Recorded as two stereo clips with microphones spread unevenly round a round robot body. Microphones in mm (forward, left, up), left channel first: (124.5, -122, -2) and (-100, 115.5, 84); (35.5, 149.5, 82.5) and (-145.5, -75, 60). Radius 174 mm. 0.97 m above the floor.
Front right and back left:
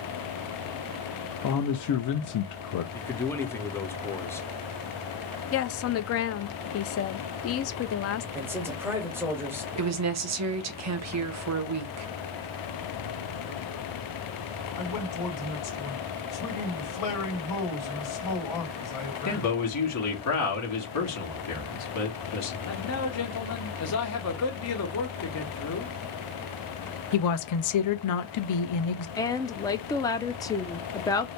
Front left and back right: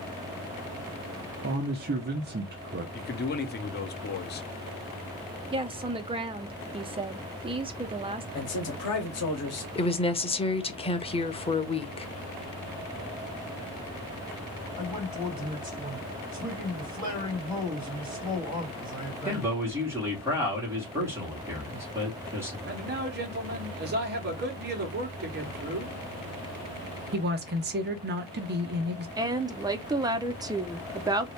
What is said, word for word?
Ah, Monsieur Vincent cried. You could do anything with those boys. Yes, on the ground, he said. These were the last... And since a private soldiers... It was necessary to camp here for a week. I went towards the next one, swinging the flaring hose in a slow arc as I had Kenbo was usually proud of his personal appearance, but listen. And now, gentlemen, as I have a good deal of work to get through... He was considered not to be in ex- And, like the latter two, about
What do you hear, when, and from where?
1.4 s a man speaking: 75° right, 0.5 m
2.9 s a man speaking: 10° left, 0.8 m
5.5 s a woman speaking: 65° right, 0.5 m
8.3 s a man speaking: 40° left, 1.3 m
9.8 s a woman speaking: 115° left, 0.7 m
14.8 s a man speaking: 30° right, 1.8 m
19.2 s a man speaking: 50° right, 1.7 m
22.7 s a man speaking: 75° right, 1.3 m
27.1 s a woman speaking: 75° right, 0.7 m
29.2 s a woman speaking: 75° right, 0.5 m